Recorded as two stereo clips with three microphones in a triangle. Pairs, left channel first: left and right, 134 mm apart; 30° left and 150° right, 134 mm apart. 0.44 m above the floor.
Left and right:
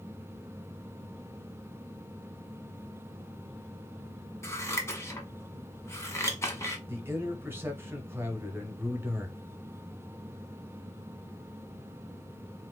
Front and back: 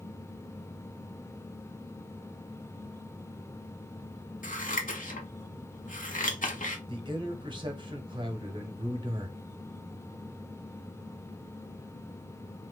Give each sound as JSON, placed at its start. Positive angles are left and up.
{"t": 4.4, "sound": "scissors", "azimuth_deg": 20, "distance_m": 0.8}
{"t": 6.9, "sound": "a man speaking", "azimuth_deg": -150, "distance_m": 0.9}